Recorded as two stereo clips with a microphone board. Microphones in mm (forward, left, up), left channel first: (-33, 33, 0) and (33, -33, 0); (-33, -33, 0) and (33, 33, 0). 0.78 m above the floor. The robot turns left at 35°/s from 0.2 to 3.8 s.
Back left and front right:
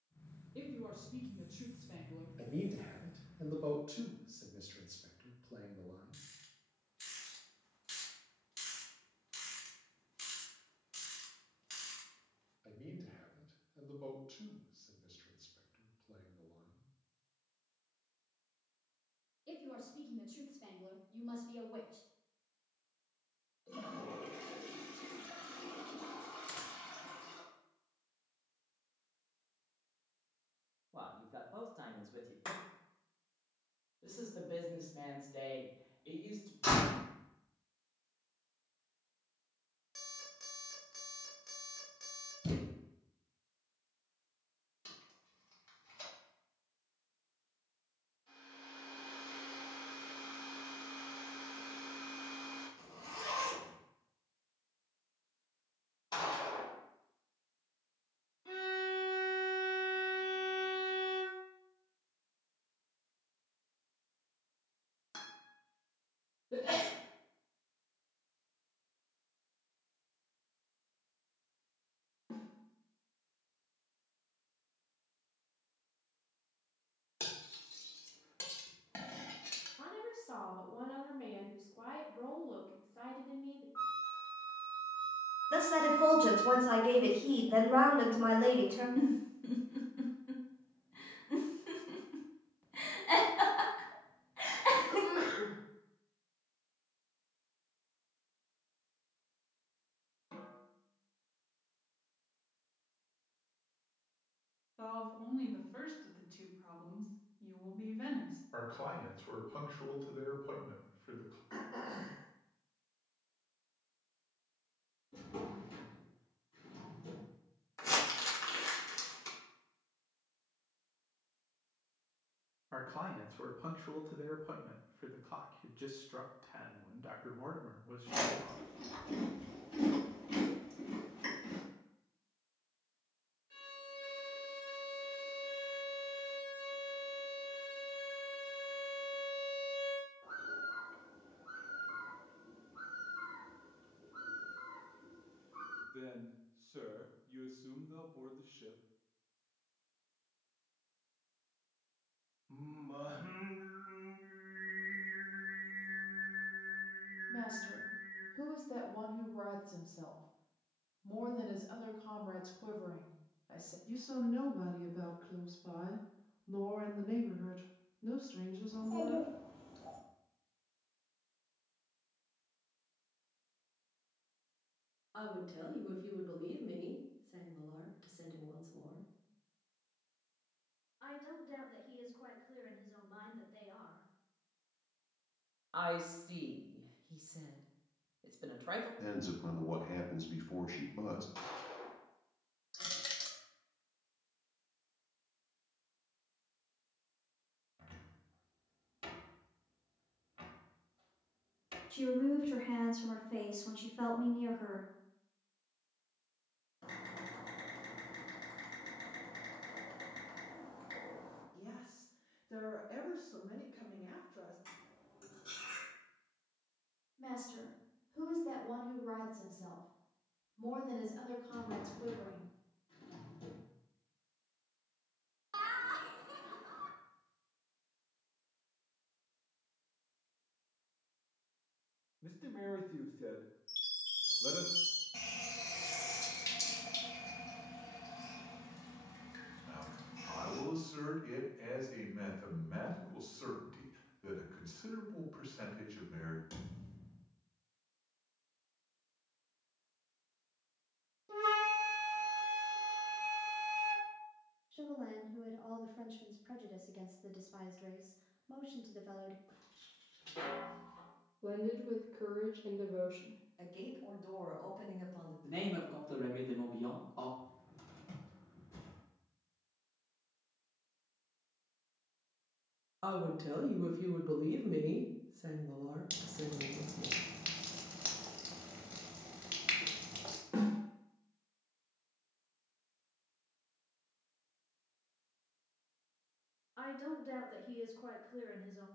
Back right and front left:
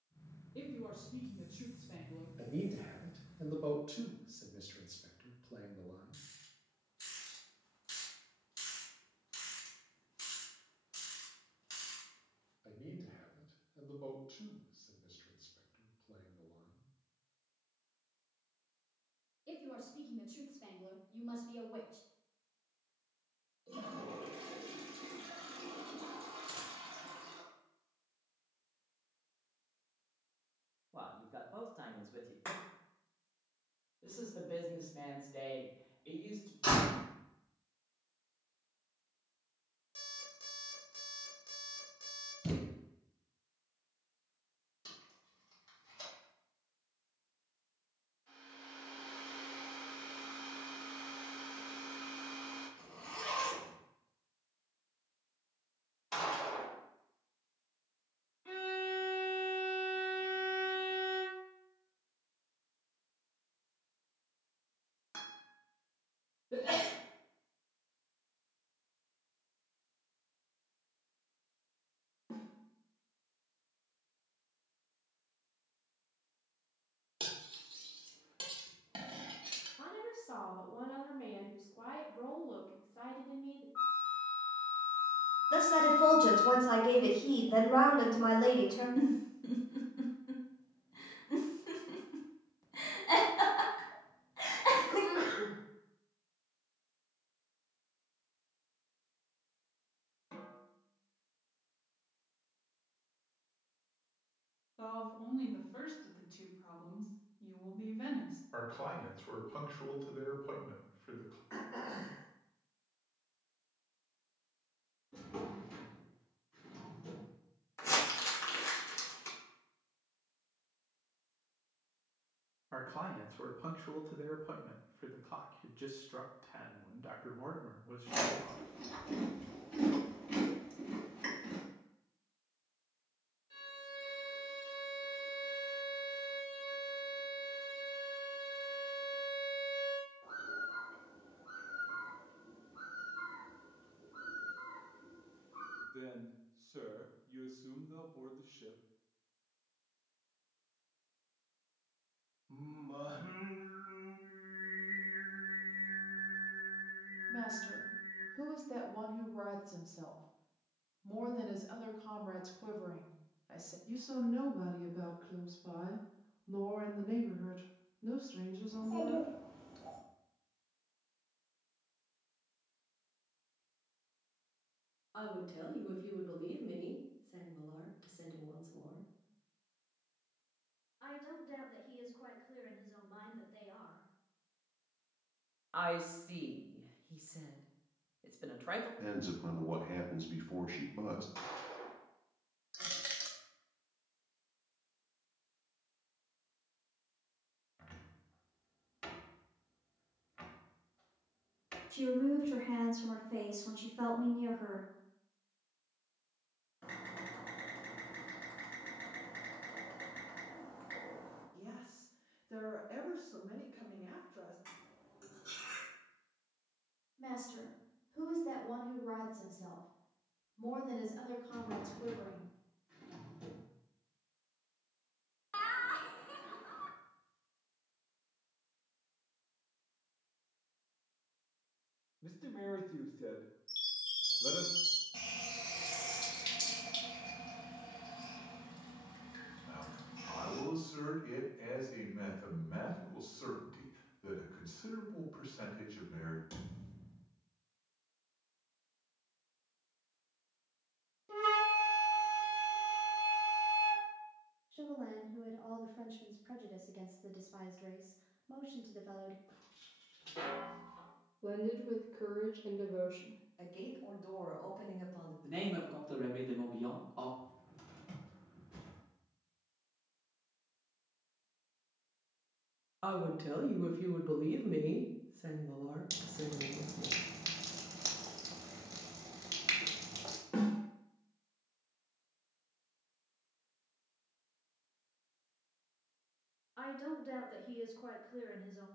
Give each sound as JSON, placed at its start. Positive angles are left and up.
{"t": 0.6, "sound": "a woman speaking", "azimuth_deg": -95, "distance_m": 0.7}
{"t": 2.4, "sound": "a man speaking", "azimuth_deg": 25, "distance_m": 0.8}
{"t": 6.1, "sound": "a rattle", "azimuth_deg": -140, "distance_m": 0.9}
{"t": 12.6, "sound": "a man speaking", "azimuth_deg": -140, "distance_m": 1.2}
{"t": 19.5, "sound": "a woman speaking", "azimuth_deg": 170, "distance_m": 1.8}
{"t": 23.7, "sound": "a toilet flushing", "azimuth_deg": 60, "distance_m": 0.9}
{"t": 26.4, "sound": "a dropped coin", "azimuth_deg": 60, "distance_m": 0.9}
{"t": 30.9, "sound": "a man speaking", "azimuth_deg": -5, "distance_m": 0.7}
{"t": 32.5, "sound": "chopping", "azimuth_deg": 155, "distance_m": 1.2}
{"t": 34.0, "sound": "a woman speaking", "azimuth_deg": 155, "distance_m": 1.6}
{"t": 36.6, "sound": "a door slam", "azimuth_deg": -165, "distance_m": 1.2}
{"t": 40.0, "sound": "an alarm clock", "azimuth_deg": -135, "distance_m": 0.8}
{"t": 42.4, "sound": "a thud", "azimuth_deg": -60, "distance_m": 1.0}
{"t": 44.9, "sound": "tape being pulled", "azimuth_deg": -165, "distance_m": 1.4}
{"t": 48.3, "sound": "a hair dryer", "azimuth_deg": 155, "distance_m": 1.9}
{"t": 52.8, "sound": "a zipper", "azimuth_deg": 150, "distance_m": 0.8}
{"t": 56.1, "sound": "a gunshot", "azimuth_deg": 135, "distance_m": 1.2}
{"t": 58.5, "sound": "a violin", "azimuth_deg": 160, "distance_m": 1.0}
{"t": 65.1, "sound": "a guitar", "azimuth_deg": 165, "distance_m": 1.2}
{"t": 66.5, "sound": "a sneeze", "azimuth_deg": 155, "distance_m": 1.6}
{"t": 72.3, "sound": "a snare drum", "azimuth_deg": 175, "distance_m": 1.2}
{"t": 77.2, "sound": "cutlery clinking", "azimuth_deg": 70, "distance_m": 0.7}
{"t": 79.8, "sound": "a woman speaking", "azimuth_deg": 180, "distance_m": 0.9}
{"t": 83.8, "sound": "a flute", "azimuth_deg": 175, "distance_m": 0.8}
{"t": 85.5, "sound": "a woman speaking", "azimuth_deg": -110, "distance_m": 0.8}
{"t": 89.0, "sound": "a giggle", "azimuth_deg": -165, "distance_m": 0.8}
{"t": 94.9, "sound": "a sneeze", "azimuth_deg": 160, "distance_m": 1.9}
{"t": 100.3, "sound": "a snare drum", "azimuth_deg": 170, "distance_m": 1.4}
{"t": 104.8, "sound": "a woman speaking", "azimuth_deg": -155, "distance_m": 1.2}
{"t": 108.5, "sound": "a man speaking", "azimuth_deg": 145, "distance_m": 1.4}
{"t": 111.5, "sound": "throat clearing", "azimuth_deg": 165, "distance_m": 1.3}
{"t": 115.1, "sound": "a drawer", "azimuth_deg": 145, "distance_m": 1.4}
{"t": 117.8, "sound": "crumpling", "azimuth_deg": 175, "distance_m": 0.8}
{"t": 122.7, "sound": "a man speaking", "azimuth_deg": 5, "distance_m": 0.9}
{"t": 128.1, "sound": "chewing", "azimuth_deg": 155, "distance_m": 2.0}
{"t": 133.5, "sound": "a violin", "azimuth_deg": -170, "distance_m": 1.3}
{"t": 140.2, "sound": "a bird", "azimuth_deg": -160, "distance_m": 1.2}
{"t": 145.9, "sound": "a man speaking", "azimuth_deg": 5, "distance_m": 0.7}
{"t": 152.5, "sound": "singing", "azimuth_deg": 25, "distance_m": 0.7}
{"t": 157.3, "sound": "a woman speaking", "azimuth_deg": 130, "distance_m": 0.7}
{"t": 163.9, "sound": "a woman speaking", "azimuth_deg": 85, "distance_m": 0.8}
{"t": 168.7, "sound": "a child speaking", "azimuth_deg": 140, "distance_m": 1.2}
{"t": 175.1, "sound": "a woman speaking", "azimuth_deg": -175, "distance_m": 1.7}
{"t": 181.0, "sound": "a woman speaking", "azimuth_deg": -175, "distance_m": 1.9}
{"t": 185.7, "sound": "a woman speaking", "azimuth_deg": -25, "distance_m": 0.6}
{"t": 189.0, "sound": "a man speaking", "azimuth_deg": 100, "distance_m": 0.5}
{"t": 191.3, "sound": "a gunshot", "azimuth_deg": 170, "distance_m": 1.0}
{"t": 192.7, "sound": "crushing", "azimuth_deg": 115, "distance_m": 0.5}
{"t": 197.8, "sound": "a cupboard door", "azimuth_deg": -55, "distance_m": 0.7}
{"t": 201.9, "sound": "a woman speaking", "azimuth_deg": 70, "distance_m": 0.8}
{"t": 206.8, "sound": "typing on a keyboard", "azimuth_deg": 160, "distance_m": 1.3}
{"t": 211.5, "sound": "a woman speaking", "azimuth_deg": 105, "distance_m": 0.7}
{"t": 214.7, "sound": "cutlery clinking", "azimuth_deg": 160, "distance_m": 1.8}
{"t": 217.2, "sound": "a woman speaking", "azimuth_deg": -170, "distance_m": 1.9}
{"t": 221.5, "sound": "a drawer", "azimuth_deg": 125, "distance_m": 0.6}
{"t": 225.5, "sound": "laughter", "azimuth_deg": -70, "distance_m": 0.6}
{"t": 232.2, "sound": "a man speaking", "azimuth_deg": -165, "distance_m": 0.6}
{"t": 233.7, "sound": "a chime", "azimuth_deg": -165, "distance_m": 0.6}
{"t": 235.1, "sound": "a running tap", "azimuth_deg": -170, "distance_m": 0.7}
{"t": 239.7, "sound": "a man speaking", "azimuth_deg": -140, "distance_m": 1.1}
{"t": 246.5, "sound": "a thud", "azimuth_deg": -175, "distance_m": 1.8}
{"t": 251.3, "sound": "a flute", "azimuth_deg": -30, "distance_m": 0.9}
{"t": 254.7, "sound": "a woman speaking", "azimuth_deg": 10, "distance_m": 0.9}
{"t": 259.5, "sound": "footsteps", "azimuth_deg": -175, "distance_m": 1.6}
{"t": 261.4, "sound": "a woman speaking", "azimuth_deg": 5, "distance_m": 0.6}
{"t": 263.6, "sound": "a woman speaking", "azimuth_deg": -175, "distance_m": 1.5}
{"t": 265.4, "sound": "a man speaking", "azimuth_deg": 125, "distance_m": 1.0}
{"t": 267.4, "sound": "a cupboard door", "azimuth_deg": 115, "distance_m": 1.2}
{"t": 273.0, "sound": "a woman speaking", "azimuth_deg": -20, "distance_m": 0.6}
{"t": 276.1, "sound": "dripping", "azimuth_deg": 20, "distance_m": 0.7}
{"t": 280.5, "sound": "a snare drum", "azimuth_deg": -75, "distance_m": 0.9}
{"t": 286.8, "sound": "a woman speaking", "azimuth_deg": 160, "distance_m": 1.1}